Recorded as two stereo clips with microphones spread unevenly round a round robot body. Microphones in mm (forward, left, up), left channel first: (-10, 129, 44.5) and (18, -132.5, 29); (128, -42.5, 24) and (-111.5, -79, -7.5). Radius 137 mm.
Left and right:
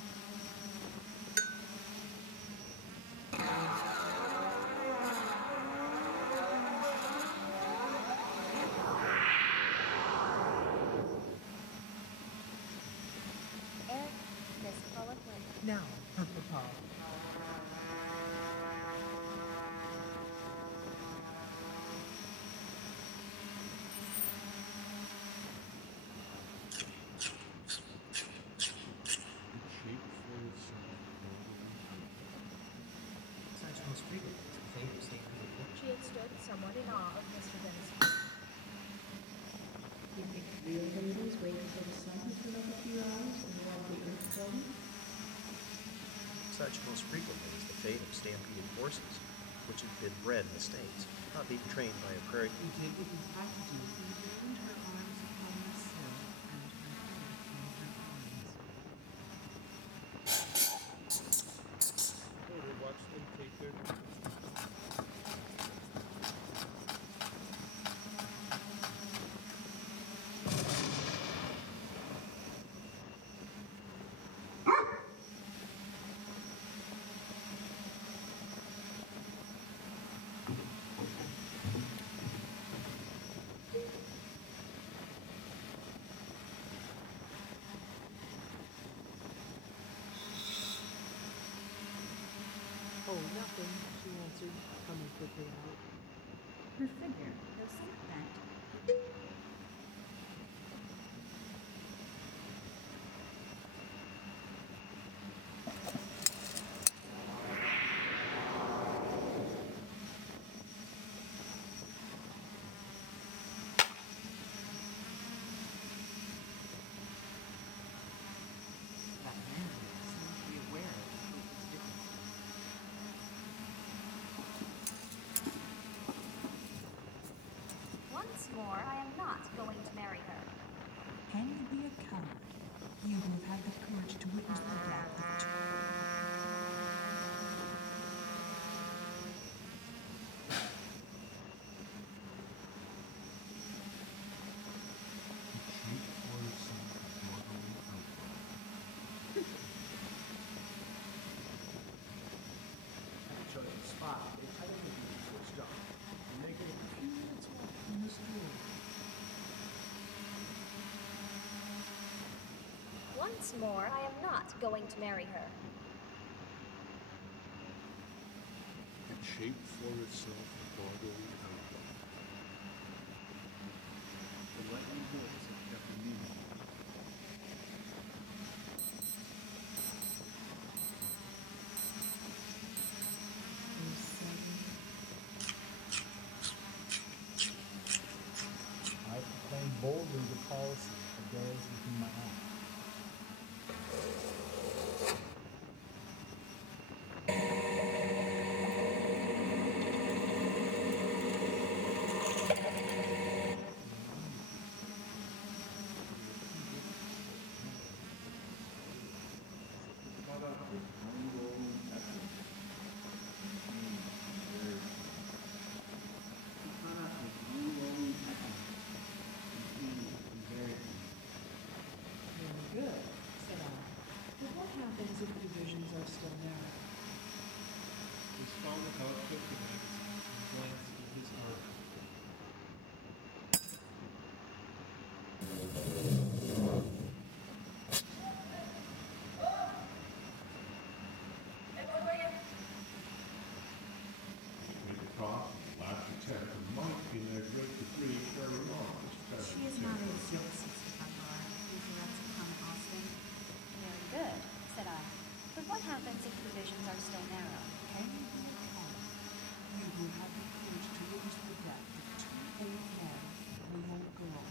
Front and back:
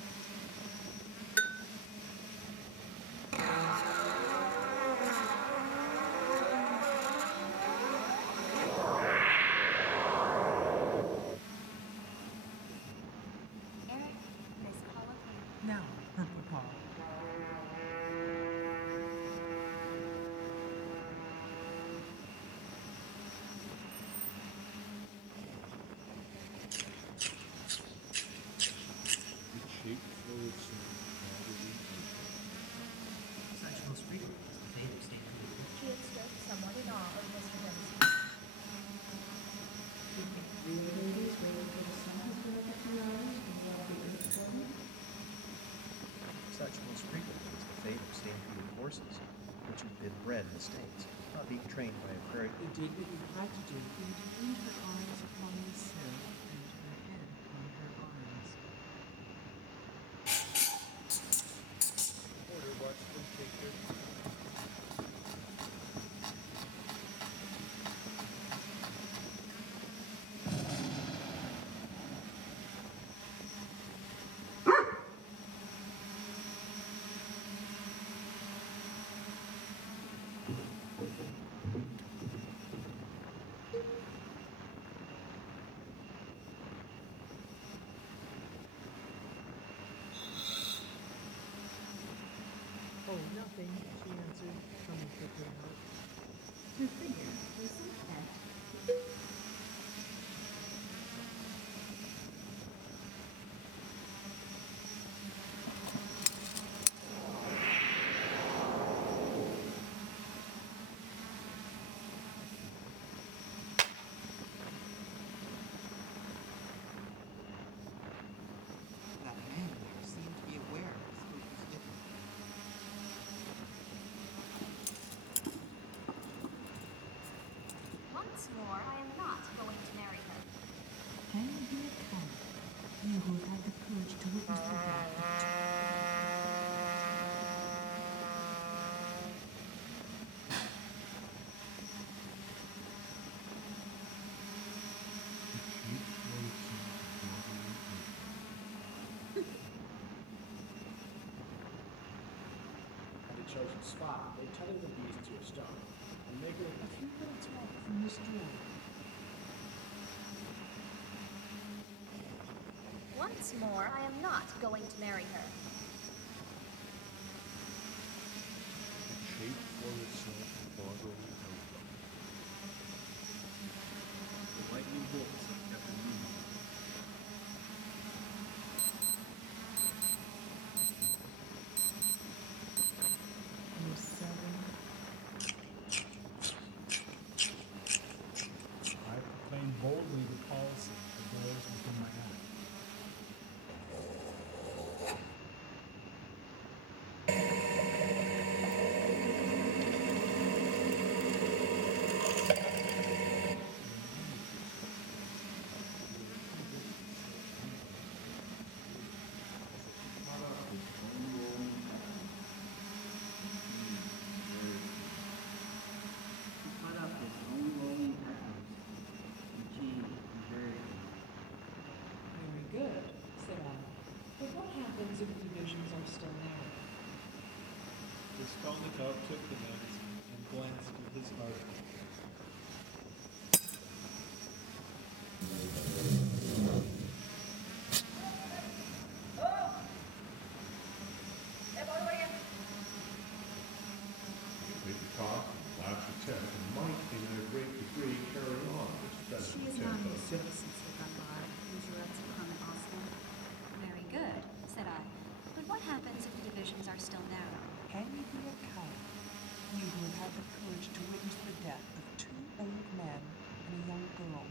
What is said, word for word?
Now, Uncle Paul. Sergeant Street is a favorite state leader. She had stood somewhat in awe of Mister Dennison. You think real ladies waiting for the sun has been up a few hours and want the earth flowing? Such most frequently is the fate of stampeded horses, which have been bred in the States, not being trained by a prairie. Indeed, it was hard to do. She leaned her arms upon the sill and her head upon her arms. Porter, watch them take their Oh, nothing, she answered, coming quickly out. Her figure was so fat. That man seemed to be aware of what was different. More, I am not going to marry her. Can you be a coward? You who have had the courage to witness the death of two. The chosen spot, they tighten the beads to a stone and make it a few minutes walk from the stream. Once more, I am not going to marry her. It shaped for itself a bodily outline. The lightning bolts of every moon. I proclaim boldly the policy that bears within my own. Good, said I. But what happens if the divisions are still narrow? Raskolnikov took the magazine and glanced at his article. With Fox and Lachette might in a great degree carry on this test. She is not a service, Mister Dunbar. Very good, said I. But what happens if the divisions are still narrow? Can you be a coward? You will have the courage to witness the death of two old men and a young girl.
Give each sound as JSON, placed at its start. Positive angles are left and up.
{"t": 1.4, "sound": "a bell", "azimuth_deg": -80, "distance_m": 0.5}
{"t": 3.3, "sound": "a zipper", "azimuth_deg": -130, "distance_m": 5.5}
{"t": 8.6, "sound": "a whoosh", "azimuth_deg": -95, "distance_m": 0.5}
{"t": 13.9, "sound": "a woman speaking", "azimuth_deg": 15, "distance_m": 2.0}
{"t": 15.6, "sound": "a woman speaking", "azimuth_deg": 150, "distance_m": 1.9}
{"t": 17.0, "sound": "a trumpet", "azimuth_deg": -120, "distance_m": 8.5}
{"t": 23.9, "sound": "keys jangling", "azimuth_deg": 105, "distance_m": 1.2}
{"t": 26.7, "sound": "chewing", "azimuth_deg": -120, "distance_m": 3.5}
{"t": 29.5, "sound": "a man speaking", "azimuth_deg": -105, "distance_m": 5.0}
{"t": 33.6, "sound": "a man speaking", "azimuth_deg": -15, "distance_m": 5.0}
{"t": 35.8, "sound": "a woman speaking", "azimuth_deg": 135, "distance_m": 1.7}
{"t": 38.0, "sound": "hammering", "azimuth_deg": -5, "distance_m": 1.4}
{"t": 40.1, "sound": "a woman speaking", "azimuth_deg": -30, "distance_m": 7.5}
{"t": 44.2, "sound": "a bicycle bell", "azimuth_deg": -130, "distance_m": 5.5}
{"t": 46.5, "sound": "a man speaking", "azimuth_deg": 65, "distance_m": 1.4}
{"t": 52.6, "sound": "a woman speaking", "azimuth_deg": -60, "distance_m": 4.5}
{"t": 54.0, "sound": "a woman speaking", "azimuth_deg": -130, "distance_m": 3.0}
{"t": 60.3, "sound": "writing", "azimuth_deg": -5, "distance_m": 2.5}
{"t": 62.4, "sound": "a man speaking", "azimuth_deg": -40, "distance_m": 1.1}
{"t": 63.9, "sound": "chopping", "azimuth_deg": 115, "distance_m": 1.8}
{"t": 70.5, "sound": "a gunshot", "azimuth_deg": 85, "distance_m": 0.8}
{"t": 74.7, "sound": "a dog barking", "azimuth_deg": -75, "distance_m": 1.8}
{"t": 80.0, "sound": "footsteps", "azimuth_deg": 70, "distance_m": 1.6}
{"t": 83.7, "sound": "a cowbell", "azimuth_deg": -60, "distance_m": 8.0}
{"t": 90.1, "sound": "a hiss", "azimuth_deg": -85, "distance_m": 6.5}
{"t": 93.1, "sound": "a woman speaking", "azimuth_deg": 35, "distance_m": 1.3}
{"t": 96.8, "sound": "a woman speaking", "azimuth_deg": -120, "distance_m": 3.5}
{"t": 98.9, "sound": "a cowbell", "azimuth_deg": 115, "distance_m": 1.6}
{"t": 105.7, "sound": "scissors", "azimuth_deg": 15, "distance_m": 0.7}
{"t": 107.0, "sound": "a whoosh", "azimuth_deg": -105, "distance_m": 8.0}
{"t": 113.8, "sound": "a clap", "azimuth_deg": 155, "distance_m": 0.8}
{"t": 119.2, "sound": "a man speaking", "azimuth_deg": -105, "distance_m": 3.0}
{"t": 124.4, "sound": "scissors", "azimuth_deg": -30, "distance_m": 4.5}
{"t": 128.1, "sound": "a woman speaking", "azimuth_deg": 0, "distance_m": 3.5}
{"t": 131.3, "sound": "a woman speaking", "azimuth_deg": 145, "distance_m": 2.5}
{"t": 134.5, "sound": "a trumpet", "azimuth_deg": -120, "distance_m": 1.2}
{"t": 140.5, "sound": "a snare drum", "azimuth_deg": 145, "distance_m": 0.9}
{"t": 145.5, "sound": "a man speaking", "azimuth_deg": 120, "distance_m": 3.0}
{"t": 149.3, "sound": "a giggle", "azimuth_deg": 145, "distance_m": 1.2}
{"t": 153.3, "sound": "a man speaking", "azimuth_deg": -60, "distance_m": 7.5}
{"t": 156.8, "sound": "a woman speaking", "azimuth_deg": -60, "distance_m": 3.5}
{"t": 163.1, "sound": "a woman speaking", "azimuth_deg": 160, "distance_m": 2.5}
{"t": 169.1, "sound": "a man speaking", "azimuth_deg": 110, "distance_m": 1.1}
{"t": 174.6, "sound": "a man speaking", "azimuth_deg": -135, "distance_m": 4.5}
{"t": 178.8, "sound": "an alarm", "azimuth_deg": -95, "distance_m": 3.5}
{"t": 183.7, "sound": "a woman speaking", "azimuth_deg": -80, "distance_m": 2.5}
{"t": 185.4, "sound": "chewing", "azimuth_deg": -50, "distance_m": 1.3}
{"t": 189.0, "sound": "a man speaking", "azimuth_deg": -160, "distance_m": 1.6}
{"t": 193.7, "sound": "keys jangling", "azimuth_deg": 80, "distance_m": 1.3}
{"t": 197.3, "sound": "a drill", "azimuth_deg": -140, "distance_m": 5.5}
{"t": 203.8, "sound": "a man speaking", "azimuth_deg": -55, "distance_m": 9.0}
{"t": 210.0, "sound": "a man speaking", "azimuth_deg": -40, "distance_m": 7.0}
{"t": 216.6, "sound": "a man speaking", "azimuth_deg": -140, "distance_m": 4.5}
{"t": 222.3, "sound": "a woman speaking", "azimuth_deg": -55, "distance_m": 9.5}
{"t": 228.4, "sound": "a man speaking", "azimuth_deg": -105, "distance_m": 9.0}
{"t": 233.5, "sound": "breaking glass", "azimuth_deg": -80, "distance_m": 1.3}
{"t": 235.4, "sound": "tape being pulled", "azimuth_deg": 180, "distance_m": 1.2}
{"t": 238.1, "sound": "a shout", "azimuth_deg": -85, "distance_m": 9.0}
{"t": 244.6, "sound": "a man speaking", "azimuth_deg": -75, "distance_m": 8.0}
{"t": 249.4, "sound": "a woman speaking", "azimuth_deg": -65, "distance_m": 5.5}
{"t": 253.7, "sound": "a woman speaking", "azimuth_deg": -165, "distance_m": 3.0}
{"t": 257.9, "sound": "a woman speaking", "azimuth_deg": -80, "distance_m": 2.5}